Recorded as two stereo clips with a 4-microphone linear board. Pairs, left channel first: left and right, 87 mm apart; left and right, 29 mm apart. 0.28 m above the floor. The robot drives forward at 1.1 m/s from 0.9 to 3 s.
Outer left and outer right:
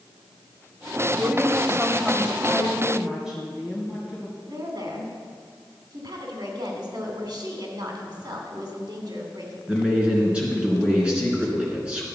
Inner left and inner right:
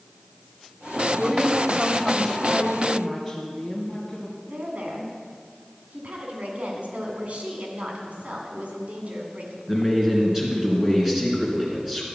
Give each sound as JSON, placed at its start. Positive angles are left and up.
{"t": 1.2, "sound": "a woman speaking", "side_deg": -15, "distance_m": 1.1}
{"t": 4.5, "sound": "a woman speaking", "side_deg": -60, "distance_m": 2.5}
{"t": 9.7, "sound": "a man speaking", "side_deg": -10, "distance_m": 3.0}